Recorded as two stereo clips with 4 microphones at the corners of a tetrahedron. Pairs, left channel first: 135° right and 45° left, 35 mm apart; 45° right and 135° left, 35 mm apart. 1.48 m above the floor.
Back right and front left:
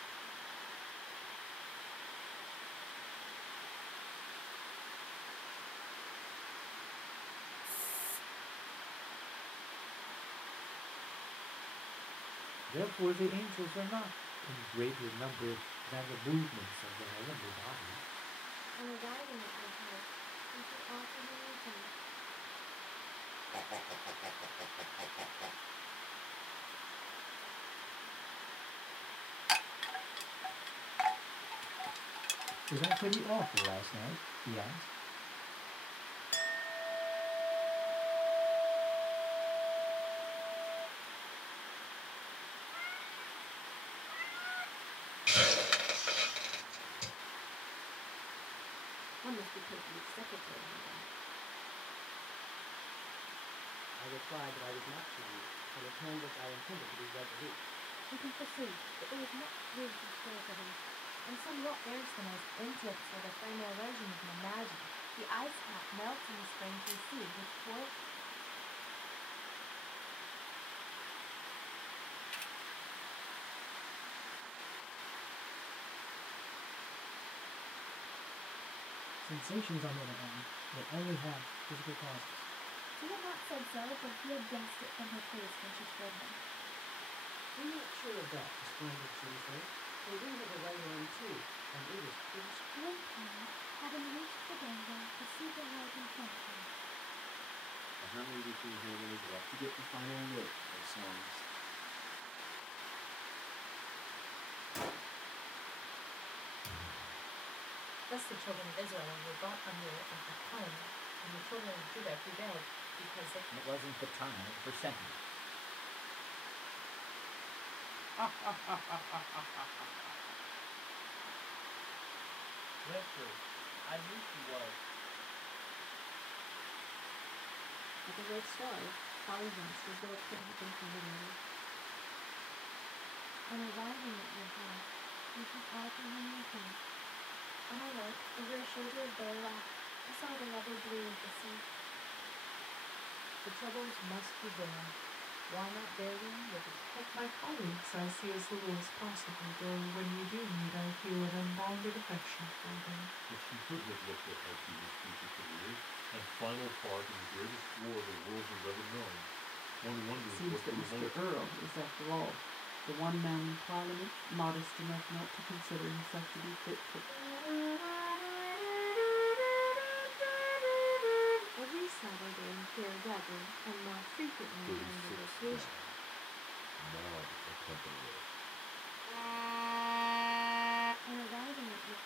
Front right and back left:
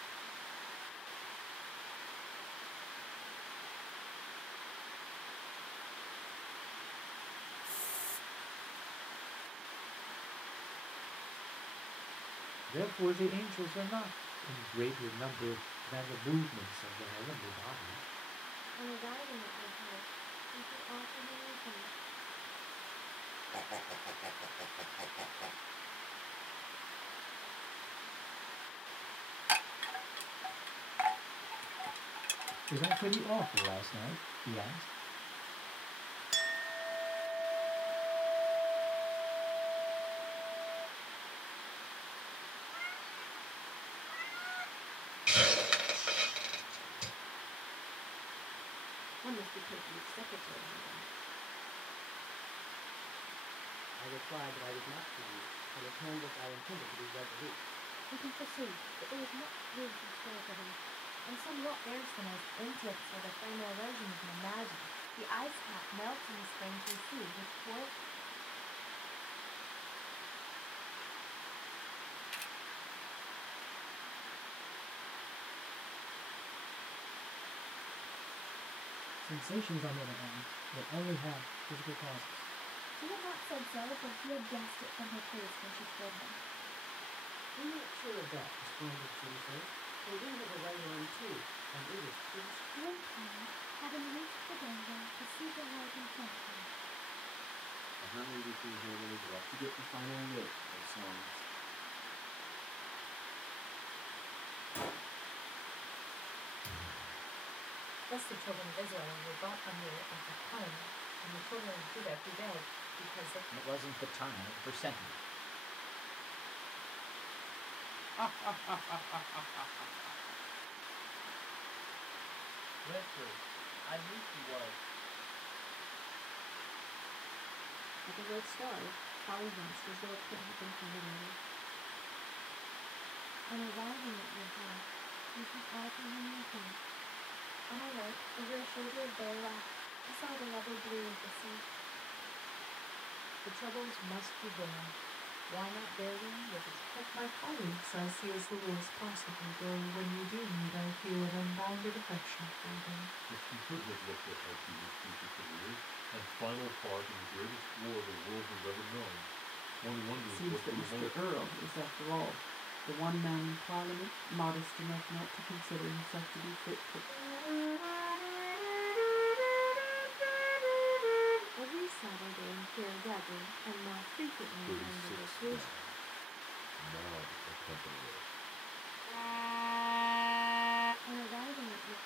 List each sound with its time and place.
7.6 s a hiss: 15° left, 0.9 m
12.7 s a man speaking: 70° left, 0.6 m
18.8 s a woman speaking: 10° left, 1.3 m
23.5 s a squeak: 5° left, 2 m
29.5 s a chime: 125° left, 0.7 m
32.7 s a man speaking: 5° left, 1.6 m
36.3 s a clink: 140° right, 0.7 m
42.7 s a cat meowing: 20° left, 1.8 m
45.3 s a hiss: 95° left, 1.4 m
49.2 s a woman speaking: 65° left, 0.8 m
54.0 s a man speaking: 95° left, 0.9 m
58.1 s a woman speaking: 145° right, 0.7 m
61.9 s a woman speaking: 90° right, 0.8 m
66.9 s a camera shutter: 5° left, 0.6 m
72.3 s a camera shutter: 120° right, 1.0 m
79.2 s a man speaking: 160° right, 0.9 m
83.0 s a woman speaking: 10° left, 1.5 m
87.6 s a woman speaking: 130° left, 1.4 m
92.7 s a woman speaking: 175° left, 1.6 m
98.0 s a man speaking: 145° left, 1.4 m
99.5 s a man speaking: 135° left, 0.9 m
104.8 s a gunshot: 40° right, 0.7 m
106.6 s a thud: 50° right, 1.1 m
108.1 s a woman speaking: 35° right, 1.6 m
113.5 s a man speaking: 35° left, 1.0 m
118.2 s laughter: 25° left, 0.8 m
122.8 s a man speaking: 45° right, 1.7 m
128.1 s a woman speaking: 175° right, 0.7 m
133.5 s a woman speaking: 60° right, 1.2 m
137.7 s a woman speaking: 145° left, 1.4 m
143.4 s a woman speaking: 30° left, 1.0 m
146.9 s a woman speaking: 10° right, 1.8 m
153.3 s a man speaking: 55° right, 1.2 m
160.2 s a woman speaking: 20° right, 0.7 m
167.1 s a flute: 160° right, 0.7 m
171.6 s a woman speaking: 150° left, 1.2 m
174.7 s a man speaking: 145° right, 0.5 m
179.1 s a violin: 30° right, 0.9 m
181.0 s a woman speaking: 55° right, 1.2 m